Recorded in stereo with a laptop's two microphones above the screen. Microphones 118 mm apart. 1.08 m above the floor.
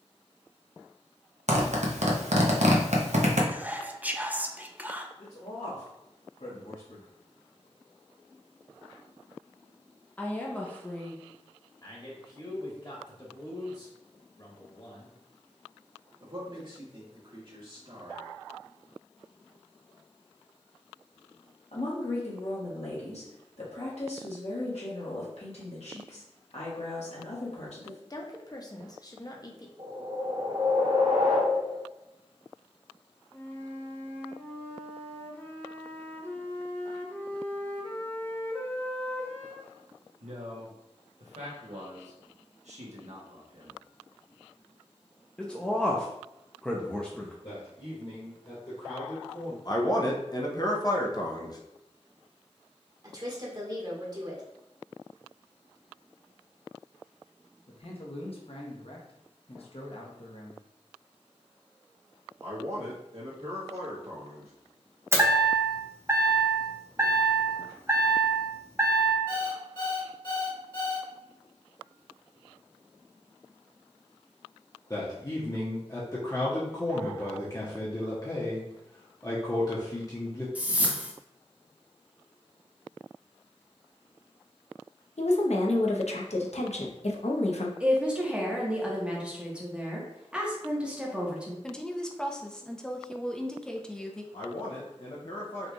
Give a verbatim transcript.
have just begun. It's off. Fred whispered. I am afraid. And it few we've got for the rules, rumbled one. But what makes you think the creatures starved? Among Greek and Roman ladies, the practice was very general of painting the cheeks, eyebrows, and other parts of the... Delicate persons should not eat the... No, the fact was, she did not love him. It's off, cried the Horsebird. That evening at the crowded corner. I want it and a pair of fire tongs. A twist of the lever would do it. The pantaloon sprang erect and strode out of the room. I want it and a pair of fire tongs. That evening, at the crowded corner by the Café de la Paix, I caught a fleeting glimpse. He was a man who would have attracted attention, if only from... If Mister Hare and the other magistrates are there, ask them to step over to... Continue this process until he will indicate to you the... I want it in a pair of fire...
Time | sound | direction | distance
1.5 | a zipper | 75° right (ahead or behind) | 0.7 m
3.5 | whispering | 15° right (ahead or behind) | 0.5 m
5.2 | a man speaking | 65° left (ahead or behind) | 1.5 m
10.2 | a woman speaking | 15° left (ahead or behind) | 0.6 m
11.8 | a man speaking | 35° left (ahead or behind) | 1.9 m
16.2 | a man speaking | 45° right (ahead or behind) | 1.6 m
21.7 | a woman speaking | 65° left (ahead or behind) | 1.6 m
28.1 | a woman speaking | 30° left (ahead or behind) | 0.7 m
29.8 | a whoosh | 55° right (ahead or behind) | 1.4 m
33.3 | a flute | 15° left (ahead or behind) | 0.5 m
40.2 | a man speaking | 70° right (ahead or behind) | 1.1 m
45.4 | a man speaking | 10° left (ahead or behind) | 0.5 m
47.4 | a man speaking | 60° left (ahead or behind) | 1.6 m
49.6 | a man speaking | 35° left (ahead or behind) | 0.6 m
53.0 | a woman speaking | 35° right (ahead or behind) | 1.4 m
57.7 | a man speaking | 55° left (ahead or behind) | 1.0 m
62.4 | a man speaking | 60° right (ahead or behind) | 1.4 m
65.1 | a chime | 20° right (ahead or behind) | 0.9 m
69.3 | an alarm clock | 45° left (ahead or behind) | 2 m
74.9 | a man speaking | 30° left (ahead or behind) | 0.7 m
80.5 | a whoosh | 10° right (ahead or behind) | 0.9 m
85.2 | a woman speaking | 65° left (ahead or behind) | 0.7 m
87.8 | a woman speaking | 10° right (ahead or behind) | 0.9 m
91.6 | a woman speaking | 5° left (ahead or behind) | 0.6 m
94.3 | a man speaking | 55° left (ahead or behind) | 0.6 m